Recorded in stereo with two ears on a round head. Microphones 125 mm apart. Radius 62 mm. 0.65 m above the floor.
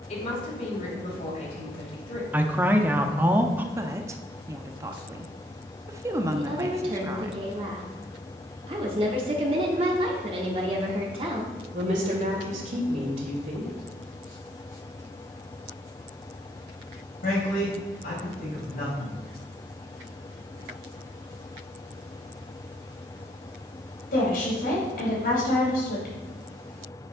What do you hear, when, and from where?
0.1 s a woman speaking: 55° left (ahead or behind), 2.5 m
2.3 s a woman speaking: 15° right (ahead or behind), 0.7 m
3.8 s a woman speaking: 20° right (ahead or behind), 0.7 m
6.3 s a woman speaking: 40° right (ahead or behind), 1.2 m
11.7 s a woman speaking: 55° right (ahead or behind), 2 m
17.2 s a man speaking: 75° left (ahead or behind), 3.5 m
24.1 s a woman speaking: 75° left (ahead or behind), 4 m